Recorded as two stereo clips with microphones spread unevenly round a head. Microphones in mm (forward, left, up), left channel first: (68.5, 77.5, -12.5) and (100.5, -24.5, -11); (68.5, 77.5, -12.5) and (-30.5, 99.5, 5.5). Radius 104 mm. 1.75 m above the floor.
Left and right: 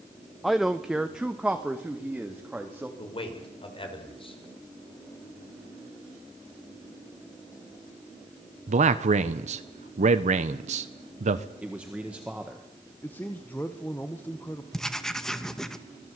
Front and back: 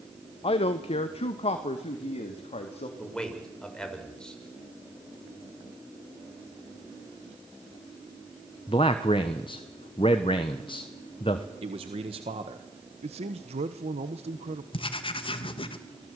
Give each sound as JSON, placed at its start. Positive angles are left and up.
{"t": 0.4, "sound": "a man speaking", "azimuth_deg": 15, "distance_m": 1.1}
{"t": 3.0, "sound": "a man speaking", "azimuth_deg": 70, "distance_m": 6.0}
{"t": 8.7, "sound": "a man speaking", "azimuth_deg": -80, "distance_m": 1.1}
{"t": 11.6, "sound": "a man speaking", "azimuth_deg": -155, "distance_m": 1.4}
{"t": 13.0, "sound": "a man speaking", "azimuth_deg": -170, "distance_m": 1.4}
{"t": 14.7, "sound": "writing", "azimuth_deg": 20, "distance_m": 2.0}